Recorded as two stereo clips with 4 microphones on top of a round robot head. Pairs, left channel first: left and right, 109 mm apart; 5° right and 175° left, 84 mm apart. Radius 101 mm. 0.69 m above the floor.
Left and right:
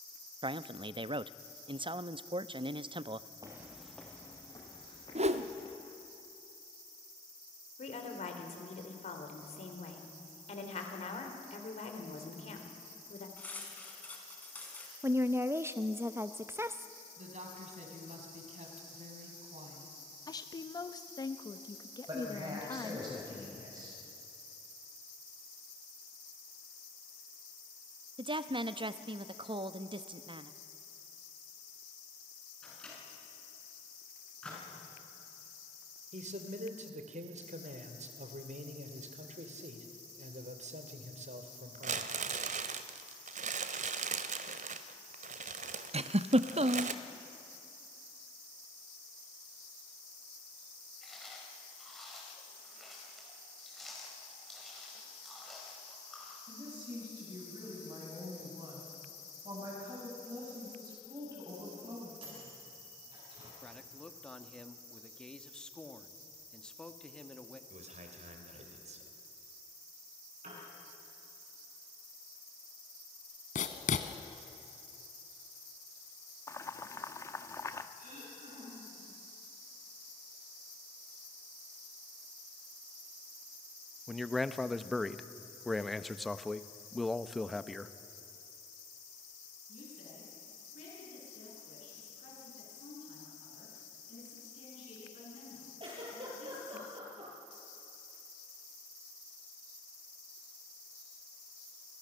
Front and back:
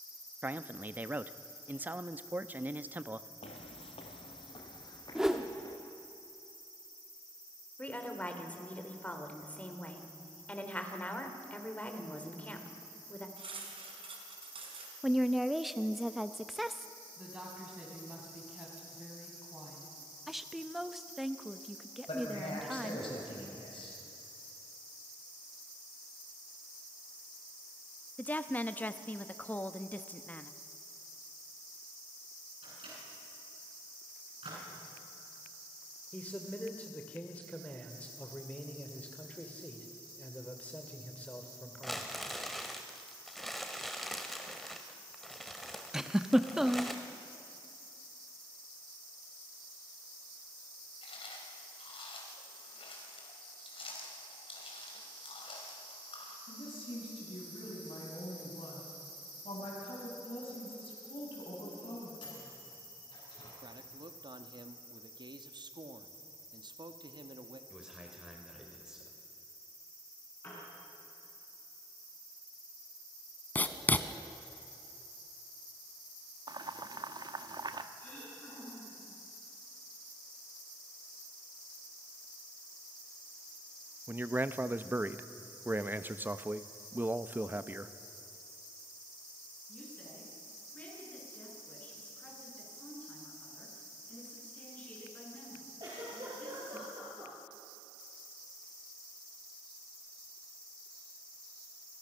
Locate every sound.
0.4 s a man speaking: 120° right, 0.7 m
3.4 s footsteps: 25° right, 1.5 m; by 5.8 s 40° left, 3.5 m
5.2 s a whoosh: 100° right, 1.1 m
7.8 s a woman speaking: 70° left, 3.5 m
13.4 s cutlery clinking: 165° left, 4 m
15.0 s a woman speaking: 100° right, 0.8 m
17.2 s a woman speaking: 105° right, 5 m
20.3 s a woman speaking: 90° left, 1.1 m
22.1 s a man speaking: 30° right, 4 m
28.2 s a woman speaking: 70° right, 0.9 m
32.6 s a microwave: 170° left, 9 m
36.1 s a man speaking: 80° right, 2.5 m
41.8 s crumpling: 95° right, 0.8 m
45.9 s a giggle: 100° right, 0.8 m
51.0 s chewing: straight ahead, 5 m
56.5 s a woman speaking: 35° right, 6.5 m
62.2 s a microwave: 45° right, 9 m
63.6 s a man speaking: 170° left, 1.6 m
67.7 s a man speaking: 100° right, 3.5 m
70.4 s a piano: 75° right, 7.5 m
73.5 s writing: 65° left, 1.0 m
76.5 s boiling: 150° left, 1.2 m
78.0 s throat clearing: 75° right, 9.5 m
84.1 s a man speaking: straight behind, 0.9 m
89.7 s a woman speaking: 70° left, 9.5 m
95.8 s a giggle: 130° right, 6.5 m